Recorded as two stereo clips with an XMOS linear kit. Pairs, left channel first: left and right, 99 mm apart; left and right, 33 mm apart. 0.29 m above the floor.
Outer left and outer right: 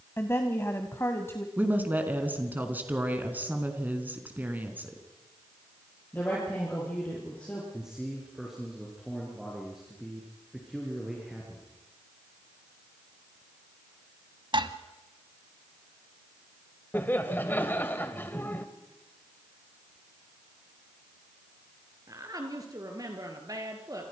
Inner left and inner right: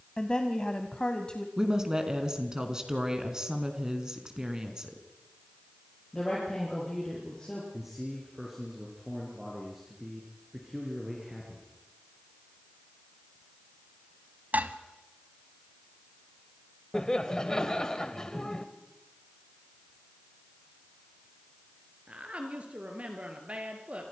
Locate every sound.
0.2 s a woman speaking: 25° left (ahead or behind), 1.7 m
1.6 s a woman speaking: 20° right (ahead or behind), 3.5 m
6.1 s a woman speaking: 15° left (ahead or behind), 7.5 m
7.7 s a man speaking: 5° right (ahead or behind), 5 m
14.5 s dishes clattering: 55° right (ahead or behind), 1.3 m
16.9 s laughter: 20° left (ahead or behind), 1.3 m
22.1 s a woman speaking: 40° right (ahead or behind), 4.5 m